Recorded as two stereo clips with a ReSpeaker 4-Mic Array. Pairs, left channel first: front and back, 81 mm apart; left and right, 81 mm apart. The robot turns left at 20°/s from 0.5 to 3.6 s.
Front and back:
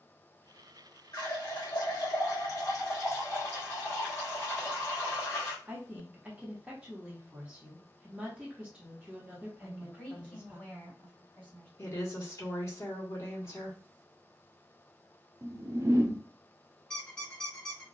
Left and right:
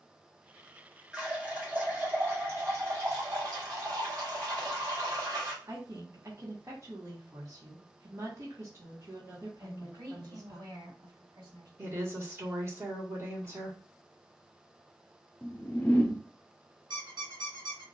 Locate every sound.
1.1 s a running tap: 10° right, 1.5 m; by 5.5 s 60° right, 1.5 m
5.7 s a woman speaking: 115° right, 1.0 m
9.6 s a woman speaking: 65° right, 2 m
11.8 s a woman speaking: 45° right, 1.2 m
15.4 s a whoosh: 150° left, 0.5 m
16.9 s a squeak: 80° right, 1.5 m